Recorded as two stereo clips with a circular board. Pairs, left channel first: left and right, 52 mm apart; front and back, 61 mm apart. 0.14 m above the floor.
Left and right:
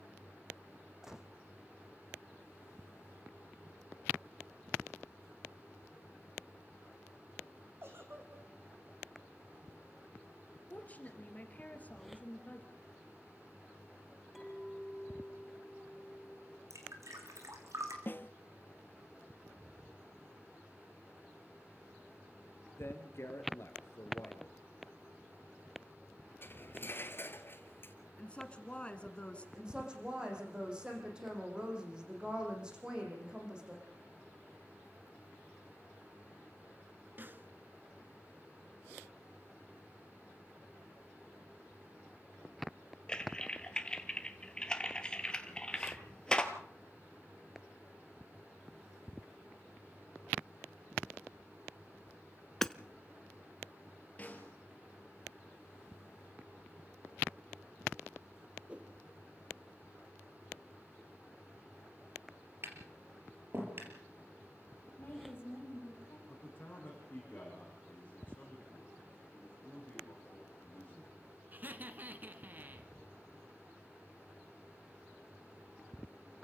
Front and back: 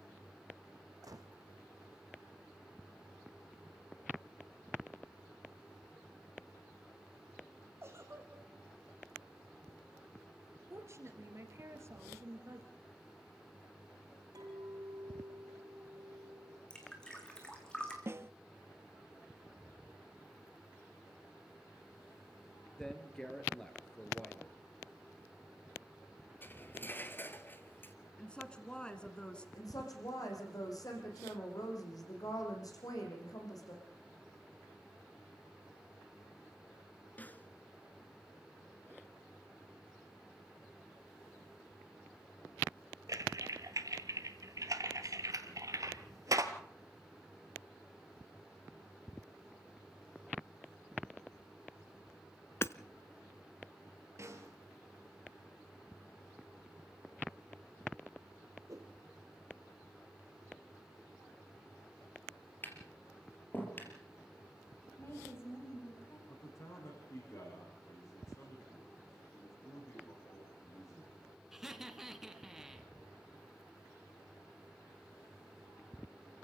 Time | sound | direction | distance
1.0 | a gunshot | 170° right | 1.6 m
7.8 | a giggle | 130° right | 3 m
10.7 | a woman speaking | 145° left | 3 m
14.3 | a clink | 175° right | 6.5 m
16.7 | dripping | 75° right | 3 m
18.1 | a snare drum | 135° left | 0.8 m
22.8 | a man speaking | 75° left | 2.5 m
26.4 | cutlery clinking | 50° left | 1.3 m
28.2 | a woman speaking | 55° left | 1.4 m
29.6 | a woman speaking | 15° right | 5.5 m
37.2 | a snare drum | 50° right | 0.8 m
43.1 | typing on a keyboard | 160° left | 1.4 m
52.6 | hammering | 15° left | 0.6 m
54.2 | a snare drum | 150° left | 3.5 m
58.7 | a whoosh | 155° right | 1.6 m
62.6 | tapping | 55° right | 3.5 m
65.0 | a woman speaking | 45° left | 9 m
66.3 | a man speaking | 30° left | 8 m
71.5 | laughter | 100° right | 1.2 m